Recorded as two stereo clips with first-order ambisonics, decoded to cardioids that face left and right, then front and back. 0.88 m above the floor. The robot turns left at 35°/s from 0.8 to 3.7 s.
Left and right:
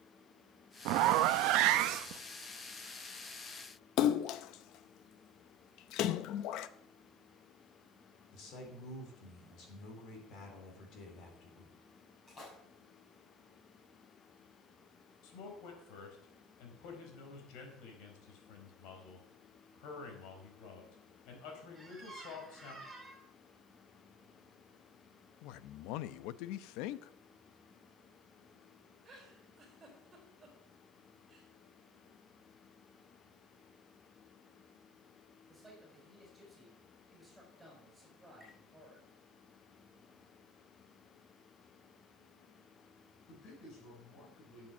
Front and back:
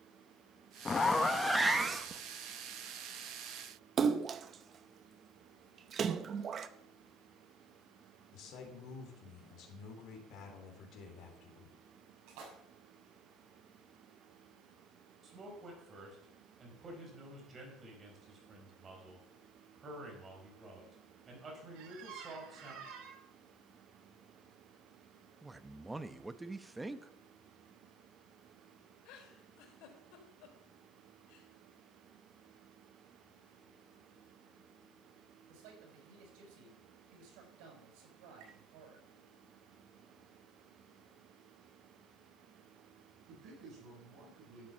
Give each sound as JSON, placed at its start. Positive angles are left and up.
{"t": 0.8, "sound": "a zipper", "azimuth_deg": -70, "distance_m": 0.7}
{"t": 4.0, "sound": "a splash", "azimuth_deg": 120, "distance_m": 0.6}
{"t": 8.3, "sound": "a man speaking", "azimuth_deg": 45, "distance_m": 3.0}
{"t": 12.3, "sound": "a splash", "azimuth_deg": 160, "distance_m": 6.0}
{"t": 15.2, "sound": "a man speaking", "azimuth_deg": 115, "distance_m": 4.0}
{"t": 21.8, "sound": "a squeak", "azimuth_deg": -170, "distance_m": 3.5}
{"t": 25.4, "sound": "a man speaking", "azimuth_deg": 100, "distance_m": 0.7}
{"t": 29.1, "sound": "a giggle", "azimuth_deg": -15, "distance_m": 3.5}
{"t": 35.5, "sound": "a man speaking", "azimuth_deg": -175, "distance_m": 6.0}
{"t": 38.4, "sound": "tapping", "azimuth_deg": -175, "distance_m": 7.5}
{"t": 43.3, "sound": "a man speaking", "azimuth_deg": 145, "distance_m": 6.0}